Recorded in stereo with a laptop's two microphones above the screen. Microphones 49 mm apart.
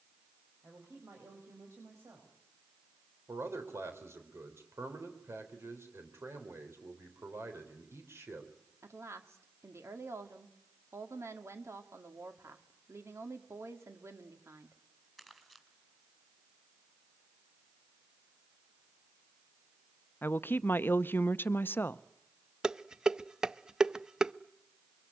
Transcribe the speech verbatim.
For other classes of goods, permanent packages and tramways will be provided in each ship. At last, in the early autumn, all the men went off on the warpath, leaving only boys and women behind. I will keep my ill humor to myself.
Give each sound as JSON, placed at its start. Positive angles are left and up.
{"t": 0.6, "sound": "a woman speaking", "side_deg": -80, "distance_m": 5.5}
{"t": 3.3, "sound": "a man speaking", "side_deg": -65, "distance_m": 3.5}
{"t": 8.8, "sound": "a woman speaking", "side_deg": -70, "distance_m": 1.9}
{"t": 15.2, "sound": "crumpling", "side_deg": 0, "distance_m": 4.0}
{"t": 20.2, "sound": "a woman speaking", "side_deg": 45, "distance_m": 0.7}
{"t": 22.6, "sound": "dishes clattering", "side_deg": -15, "distance_m": 0.5}